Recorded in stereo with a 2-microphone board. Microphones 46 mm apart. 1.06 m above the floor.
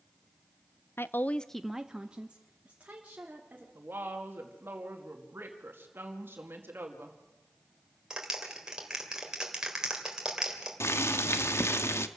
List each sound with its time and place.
1.0 s a woman speaking: 55° left (ahead or behind), 0.6 m; by 3.6 s 25° right (ahead or behind), 3.5 m
3.8 s a woman speaking: 55° right (ahead or behind), 2 m
8.1 s a clap: 15° right (ahead or behind), 3 m
10.8 s boiling: 70° left (ahead or behind), 0.9 m